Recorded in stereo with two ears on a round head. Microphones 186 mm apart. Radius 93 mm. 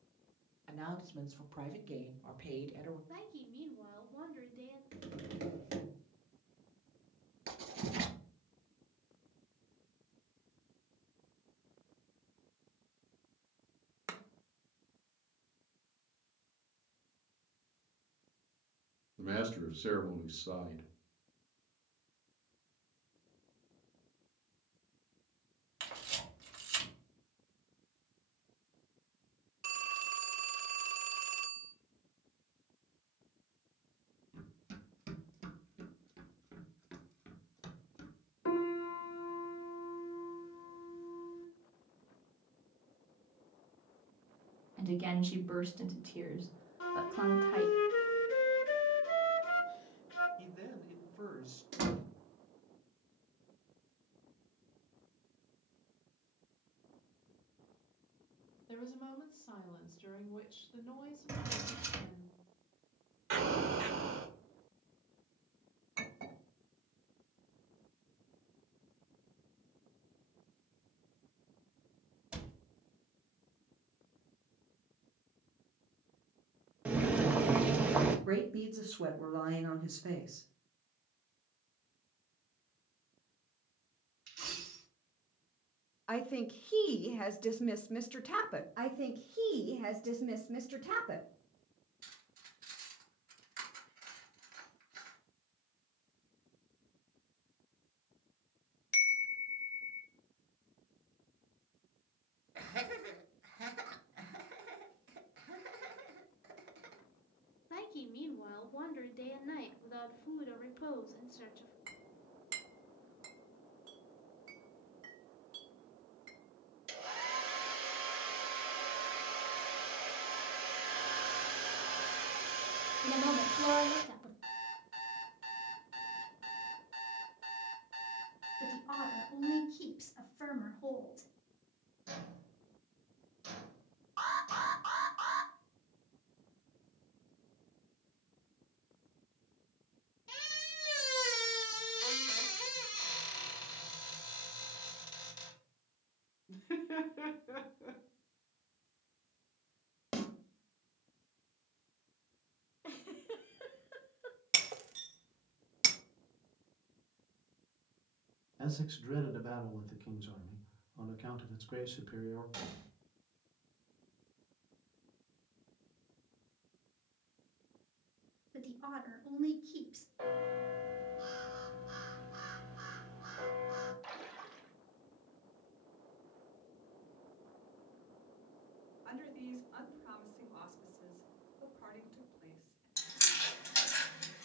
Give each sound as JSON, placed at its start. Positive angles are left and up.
{"t": 0.7, "sound": "a woman speaking", "side_deg": -5, "distance_m": 1.2}
{"t": 3.1, "sound": "a woman speaking", "side_deg": -45, "distance_m": 1.5}
{"t": 4.9, "sound": "tapping", "side_deg": -40, "distance_m": 1.4}
{"t": 7.5, "sound": "writing", "side_deg": -75, "distance_m": 2.5}
{"t": 14.1, "sound": "chopping", "side_deg": -15, "distance_m": 0.5}
{"t": 19.2, "sound": "a man speaking", "side_deg": -40, "distance_m": 0.9}
{"t": 25.8, "sound": "a camera shutter", "side_deg": -60, "distance_m": 1.7}
{"t": 29.6, "sound": "a phone ringing", "side_deg": -40, "distance_m": 0.5}
{"t": 34.3, "sound": "running footsteps", "side_deg": -60, "distance_m": 1.8}
{"t": 38.5, "sound": "a piano", "side_deg": 65, "distance_m": 0.6}
{"t": 44.8, "sound": "a woman speaking", "side_deg": -10, "distance_m": 1.0}
{"t": 46.8, "sound": "a flute", "side_deg": 65, "distance_m": 0.5}
{"t": 50.4, "sound": "a man speaking", "side_deg": -75, "distance_m": 1.6}
{"t": 51.7, "sound": "a door slam", "side_deg": -65, "distance_m": 1.2}
{"t": 58.7, "sound": "a woman speaking", "side_deg": 25, "distance_m": 0.9}
{"t": 61.3, "sound": "a drawer", "side_deg": -15, "distance_m": 0.7}
{"t": 63.3, "sound": "an explosion", "side_deg": -70, "distance_m": 1.6}
{"t": 66.0, "sound": "a clink", "side_deg": -55, "distance_m": 2.5}
{"t": 72.3, "sound": "a cupboard door", "side_deg": -5, "distance_m": 1.1}
{"t": 76.8, "sound": "boiling", "side_deg": -5, "distance_m": 0.6}
{"t": 78.3, "sound": "a woman speaking", "side_deg": -60, "distance_m": 0.8}
{"t": 84.3, "sound": "a dropped coin", "side_deg": -65, "distance_m": 3.0}
{"t": 86.1, "sound": "a woman speaking", "side_deg": 5, "distance_m": 0.5}
{"t": 88.8, "sound": "a woman speaking", "side_deg": -40, "distance_m": 0.6}
{"t": 92.0, "sound": "cutlery clinking", "side_deg": -45, "distance_m": 1.3}
{"t": 98.9, "sound": "a chime", "side_deg": 45, "distance_m": 0.8}
{"t": 102.5, "sound": "laughter", "side_deg": -55, "distance_m": 1.0}
{"t": 107.7, "sound": "a woman speaking", "side_deg": 50, "distance_m": 0.6}
{"t": 111.9, "sound": "a clink", "side_deg": -85, "distance_m": 2.0}
{"t": 116.9, "sound": "a hair dryer", "side_deg": -80, "distance_m": 3.0}
{"t": 123.0, "sound": "a woman speaking", "side_deg": -25, "distance_m": 0.7}
{"t": 124.4, "sound": "an alarm clock", "side_deg": -70, "distance_m": 1.8}
{"t": 128.6, "sound": "a woman speaking", "side_deg": 20, "distance_m": 1.0}
{"t": 132.1, "sound": "footsteps", "side_deg": -70, "distance_m": 2.5}
{"t": 134.2, "sound": "an alarm", "side_deg": -80, "distance_m": 1.4}
{"t": 140.3, "sound": "a squeak", "side_deg": 20, "distance_m": 1.1}
{"t": 146.5, "sound": "laughter", "side_deg": 15, "distance_m": 0.7}
{"t": 150.1, "sound": "a snare drum", "side_deg": 5, "distance_m": 0.8}
{"t": 152.8, "sound": "a giggle", "side_deg": 10, "distance_m": 0.5}
{"t": 154.5, "sound": "breaking glass", "side_deg": -40, "distance_m": 0.6}
{"t": 158.6, "sound": "a man speaking", "side_deg": -25, "distance_m": 1.4}
{"t": 162.5, "sound": "a gunshot", "side_deg": -20, "distance_m": 0.7}
{"t": 168.5, "sound": "a woman speaking", "side_deg": -80, "distance_m": 1.9}
{"t": 170.2, "sound": "a bell", "side_deg": -75, "distance_m": 1.1}
{"t": 174.0, "sound": "a splash", "side_deg": 0, "distance_m": 0.9}
{"t": 179.1, "sound": "a woman speaking", "side_deg": -60, "distance_m": 1.8}
{"t": 183.0, "sound": "chewing", "side_deg": 15, "distance_m": 1.2}